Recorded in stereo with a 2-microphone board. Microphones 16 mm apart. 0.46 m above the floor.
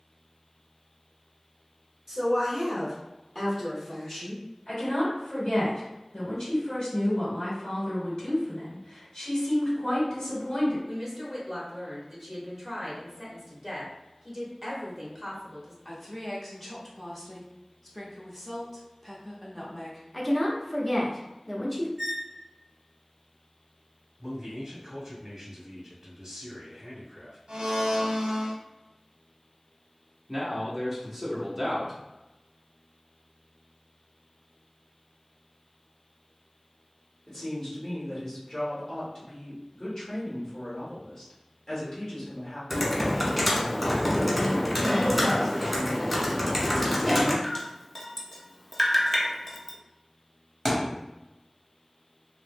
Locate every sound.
2.1 s a woman speaking: centre (ahead or behind), 1.7 m; by 4.5 s 40° left (ahead or behind), 1.6 m
4.7 s a woman speaking: 50° left (ahead or behind), 1.9 m
10.9 s a woman speaking: 20° right (ahead or behind), 1.2 m
15.8 s a woman speaking: 15° left (ahead or behind), 0.8 m
20.1 s a woman speaking: 10° left (ahead or behind), 0.8 m
22.0 s a squeak: 20° right (ahead or behind), 1.6 m
24.2 s a man speaking: 15° right (ahead or behind), 1.9 m
27.5 s a blender: 80° right, 0.8 m
30.3 s a man speaking: 5° right (ahead or behind), 0.7 m
37.3 s a woman speaking: 35° left (ahead or behind), 1.5 m
42.7 s typing on a keyboard: centre (ahead or behind), 1.1 m
47.4 s dripping: 15° left (ahead or behind), 0.5 m
50.6 s a thud: 15° left (ahead or behind), 0.9 m